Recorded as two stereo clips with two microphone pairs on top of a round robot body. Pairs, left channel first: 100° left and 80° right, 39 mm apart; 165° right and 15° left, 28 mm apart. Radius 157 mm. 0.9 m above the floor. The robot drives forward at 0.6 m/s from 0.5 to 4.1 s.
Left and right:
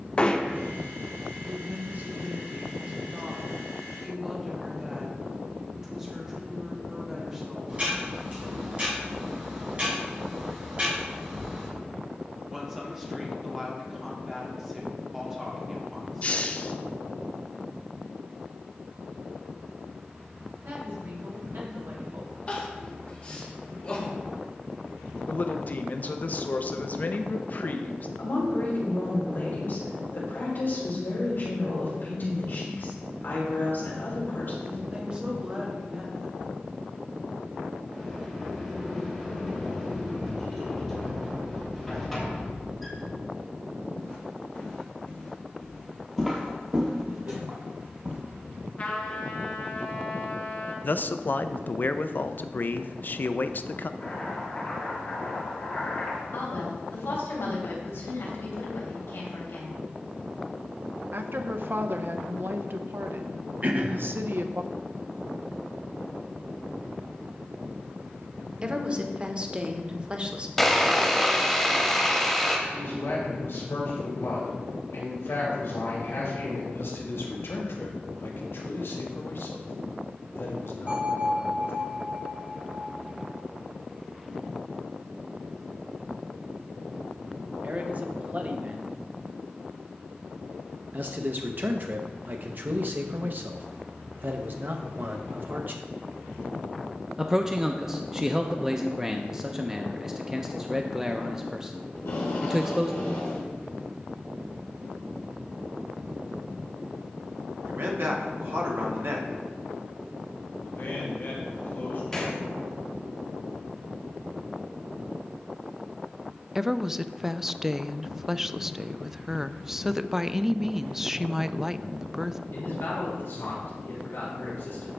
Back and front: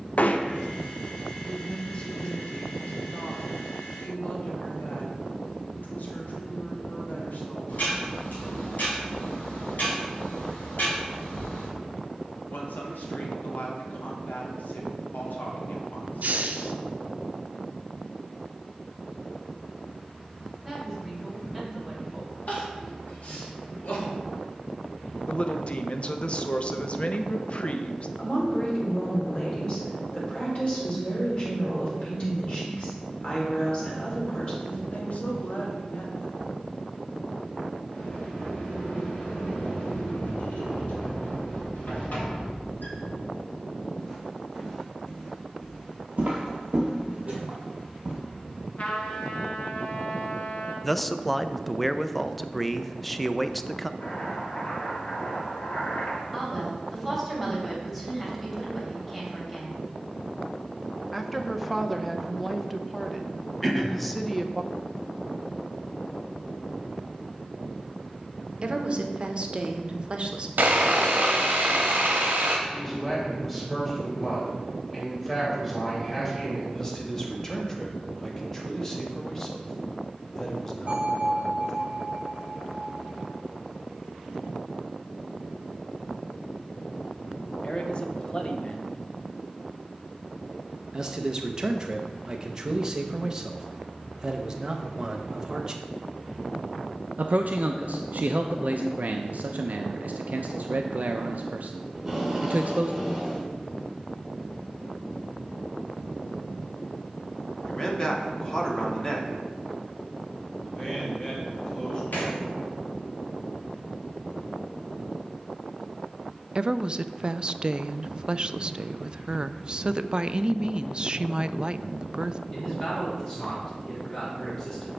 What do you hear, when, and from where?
0.2 s hammering: 165° left, 0.8 m; by 0.6 s 170° left, 0.8 m
1.5 s a woman speaking: 90° right, 0.8 m; by 7.8 s 155° right, 1.8 m
7.7 s ticking: 140° right, 2.5 m
12.5 s a woman speaking: 155° right, 2 m
16.2 s a hiss: 45° left, 0.7 m
20.6 s a woman speaking: 75° right, 3.5 m
22.5 s crying: 165° left, 2 m
25.3 s a woman speaking: 150° left, 0.7 m
28.2 s a woman speaking: 140° left, 3 m
34.9 s a woman speaking: 140° right, 2.0 m
37.9 s a sliding door: 170° right, 4 m
44.0 s footsteps: 130° left, 1.8 m; by 48.2 s 35° right, 1.8 m
48.8 s a trumpet: 155° left, 1.6 m
50.8 s a man speaking: 115° left, 0.5 m
54.0 s chopping: 160° left, 3 m
56.3 s a woman speaking: 115° left, 3.5 m
61.1 s a woman speaking: 80° right, 0.6 m
63.6 s throat clearing: 85° right, 1.3 m
68.6 s a woman speaking: 30° right, 1.2 m
70.6 s sawing: 15° left, 0.9 m
72.7 s a man speaking: 115° left, 3.5 m
76.7 s a man speaking: 125° left, 1.5 m
80.9 s a bell: 25° right, 1.4 m
87.6 s a man speaking: 115° right, 1.3 m
90.9 s a man speaking: 55° right, 0.7 m
97.2 s a man speaking: 10° right, 0.5 m
101.9 s tape being pulled: 100° left, 1.5 m
107.7 s a man speaking: 100° right, 1.8 m
110.6 s a man speaking: 135° left, 2.5 m
112.1 s a gunshot: 175° left, 0.8 m
116.5 s a woman speaking: 25° right, 0.5 m
122.5 s a man speaking: 130° left, 4 m